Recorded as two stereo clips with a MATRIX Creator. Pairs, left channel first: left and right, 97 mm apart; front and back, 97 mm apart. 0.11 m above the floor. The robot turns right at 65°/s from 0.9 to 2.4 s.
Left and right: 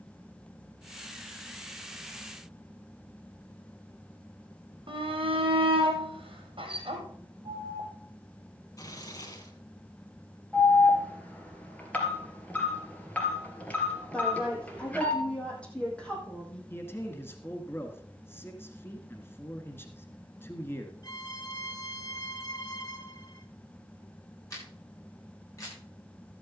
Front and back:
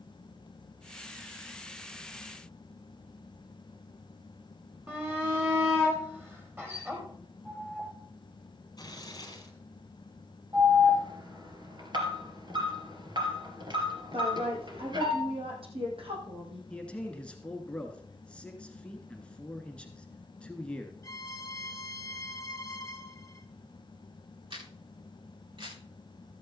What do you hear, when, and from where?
4.9 s a shout: 110° right, 4.5 m
7.5 s an alarm: 100° right, 4 m
8.8 s tearing paper: 45° left, 2.5 m
10.5 s an alarm: 160° left, 2.5 m
14.1 s a woman speaking: 165° left, 4 m
16.7 s a man speaking: 65° left, 1.4 m
21.0 s a violin: 45° left, 1.3 m
24.5 s a camera shutter: 150° left, 8.5 m